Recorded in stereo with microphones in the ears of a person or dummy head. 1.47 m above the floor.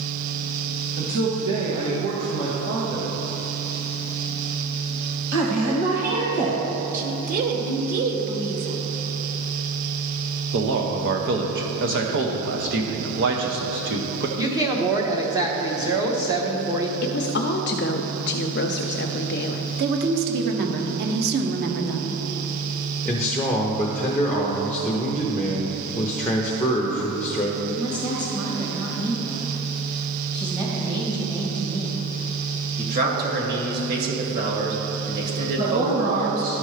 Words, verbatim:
Until today, I have worked for my father. I've had my haircut. She did, indeed, Louisa. The law of our village, as I told you last evening, obliges us to put... You came aboard at exactly zero seven forty. It was odd to go to your grocer's every daily. They were things to be remembered, and he soon remembered them. In strong but tender arms, the wounded man was transferred from the struggle. You must ask Margaret, not me. She's never named your name to me. He dropped to her knees, facing the flowers, and extended both her arms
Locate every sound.
1.0 s a man speaking: 50° right (ahead or behind), 1.4 m
5.3 s a woman speaking: 30° right (ahead or behind), 1.3 m
6.9 s a woman speaking: 45° right (ahead or behind), 1.2 m
10.5 s a man speaking: 60° right (ahead or behind), 0.8 m
14.4 s a woman speaking: 20° right (ahead or behind), 1.0 m
17.0 s a woman speaking: 50° left (ahead or behind), 0.6 m
19.8 s a woman speaking: 55° right (ahead or behind), 0.9 m
23.1 s a man speaking: 5° left (ahead or behind), 0.8 m
27.6 s a woman speaking: 20° right (ahead or behind), 2 m
32.8 s a man speaking: 55° right (ahead or behind), 2 m
35.6 s a woman speaking: 45° right (ahead or behind), 2 m